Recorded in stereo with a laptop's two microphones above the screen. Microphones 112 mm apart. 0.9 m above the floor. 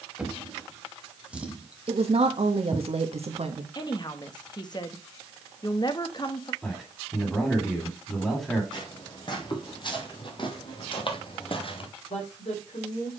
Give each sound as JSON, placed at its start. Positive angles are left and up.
{"t": 0.2, "sound": "a drawer", "side_deg": -10, "distance_m": 1.1}
{"t": 1.9, "sound": "a woman speaking", "side_deg": -65, "distance_m": 1.1}
{"t": 3.8, "sound": "a woman speaking", "side_deg": 40, "distance_m": 1.2}
{"t": 6.6, "sound": "a man speaking", "side_deg": 10, "distance_m": 2.5}
{"t": 8.7, "sound": "footsteps", "side_deg": 40, "distance_m": 2.5}
{"t": 12.1, "sound": "a woman speaking", "side_deg": 75, "distance_m": 3.5}